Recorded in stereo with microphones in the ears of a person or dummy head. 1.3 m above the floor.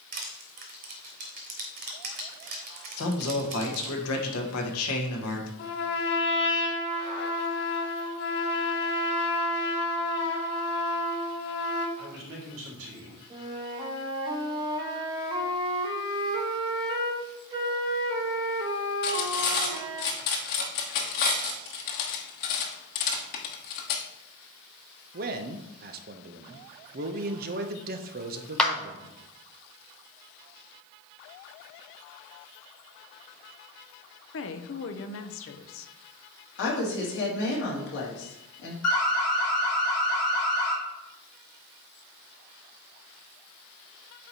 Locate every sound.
0.1 s crushing: 50° right (ahead or behind), 1.3 m
3.0 s a man speaking: 75° left (ahead or behind), 1.3 m
5.6 s a trumpet: 65° left (ahead or behind), 1.8 m
12.0 s a man speaking: 75° right (ahead or behind), 2.5 m
13.3 s a flute: 20° right (ahead or behind), 1.1 m
19.0 s cutlery clinking: 55° left (ahead or behind), 1.2 m
25.1 s a man speaking: 45° right (ahead or behind), 0.6 m
28.6 s a clap: 5° left (ahead or behind), 1.2 m
34.3 s a woman speaking: 55° left (ahead or behind), 0.7 m
36.6 s a woman speaking: 65° left (ahead or behind), 2 m
38.8 s an alarm: 85° left, 3.5 m